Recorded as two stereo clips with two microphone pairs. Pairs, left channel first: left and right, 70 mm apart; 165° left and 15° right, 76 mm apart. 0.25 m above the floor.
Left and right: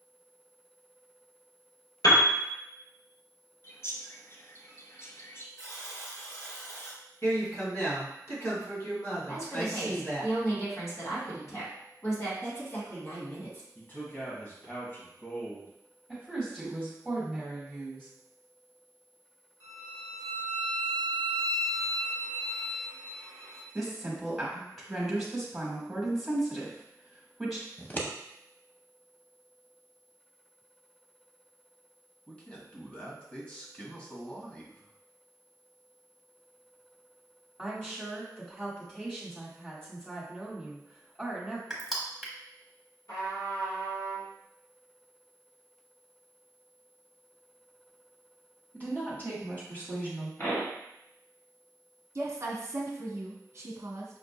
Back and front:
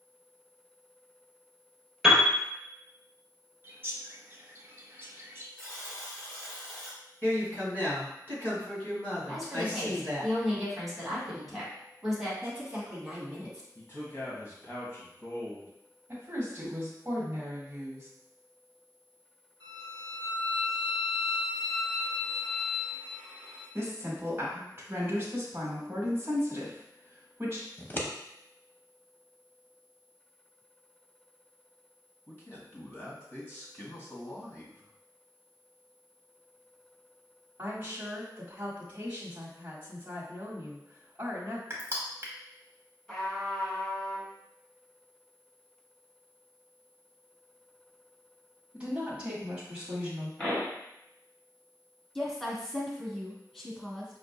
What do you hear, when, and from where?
2.0 s a piano: 75° left, 1.6 m
3.6 s a bird: 40° left, 0.6 m
5.6 s a buzzer: 90° left, 1.9 m
7.2 s a man speaking: 110° left, 1.9 m
9.3 s a woman speaking: 70° left, 1.9 m
12.4 s a woman speaking: 65° left, 1.8 m
13.8 s a man speaking: 130° left, 1.6 m
16.1 s a woman speaking: 10° left, 1.8 m
19.6 s a violin: 100° left, 1.8 m
23.8 s a woman speaking: 5° right, 1.0 m
27.8 s scissors: 130° left, 0.6 m
32.3 s a man speaking: 140° left, 1.6 m
37.6 s a woman speaking: 25° left, 1.3 m
41.7 s crushing: 5° right, 1.1 m
43.1 s a trumpet: 80° left, 1.7 m
48.7 s a woman speaking: 50° left, 1.4 m
50.4 s a pop: 95° left, 1.9 m
52.1 s a woman speaking: 120° right, 1.2 m